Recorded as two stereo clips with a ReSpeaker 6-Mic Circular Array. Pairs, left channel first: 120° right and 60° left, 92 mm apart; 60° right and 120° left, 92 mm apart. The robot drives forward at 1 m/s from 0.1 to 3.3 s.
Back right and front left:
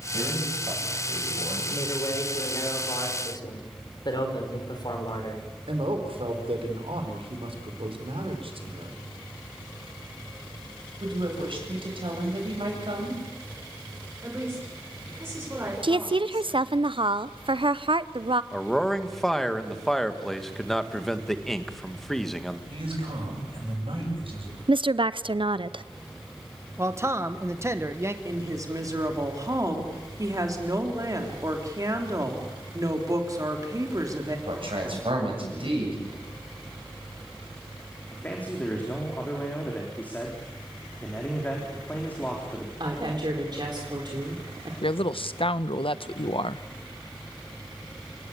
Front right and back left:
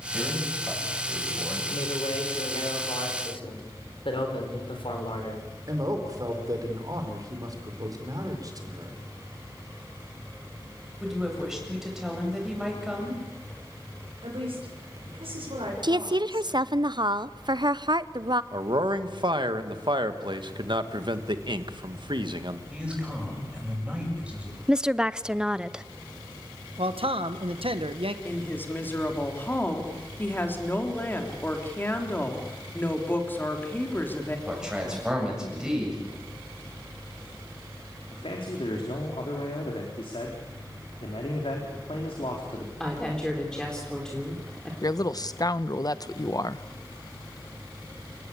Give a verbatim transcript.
Made a way to a narrow heart listened, then opened into the far larder. M O felt that in honor he must propose marriage to her. Would you have wished him to tell him that he might come? At least, this is what I... She had seated herself in the hall, for her heart throbbed. A roaring fire in the fireplace could not prevent the ink from freezing on... He is calm, and the night is... Mister Baxter nodded. While Tom, in the tender, yanked... In his miserable home, he has no lamp or candle, no books or papers of any... What transformance, indeed. Fancy there is no other way out of it, he said. In any event, the plane is locked for them. I've entered a jest or two. You're a little scoundrel, that's what you are.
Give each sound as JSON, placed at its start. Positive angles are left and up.
{"t": 0.1, "sound": "a man speaking", "azimuth_deg": 35, "distance_m": 10.0}
{"t": 1.7, "sound": "a man speaking", "azimuth_deg": -65, "distance_m": 5.5}
{"t": 5.7, "sound": "a man speaking", "azimuth_deg": 75, "distance_m": 4.5}
{"t": 11.0, "sound": "a woman speaking", "azimuth_deg": 35, "distance_m": 8.0}
{"t": 14.2, "sound": "a woman speaking", "azimuth_deg": 125, "distance_m": 6.5}
{"t": 15.8, "sound": "a woman speaking", "azimuth_deg": 85, "distance_m": 0.7}
{"t": 18.5, "sound": "a man speaking", "azimuth_deg": 155, "distance_m": 1.6}
{"t": 22.7, "sound": "a man speaking", "azimuth_deg": 40, "distance_m": 8.5}
{"t": 24.7, "sound": "a woman speaking", "azimuth_deg": 40, "distance_m": 0.7}
{"t": 26.8, "sound": "a man speaking", "azimuth_deg": 120, "distance_m": 1.2}
{"t": 28.2, "sound": "a woman speaking", "azimuth_deg": 10, "distance_m": 3.5}
{"t": 34.5, "sound": "a man speaking", "azimuth_deg": 40, "distance_m": 7.5}
{"t": 38.1, "sound": "a man speaking", "azimuth_deg": -45, "distance_m": 3.5}
{"t": 42.8, "sound": "a woman speaking", "azimuth_deg": 25, "distance_m": 3.5}
{"t": 44.8, "sound": "a woman speaking", "azimuth_deg": -105, "distance_m": 0.8}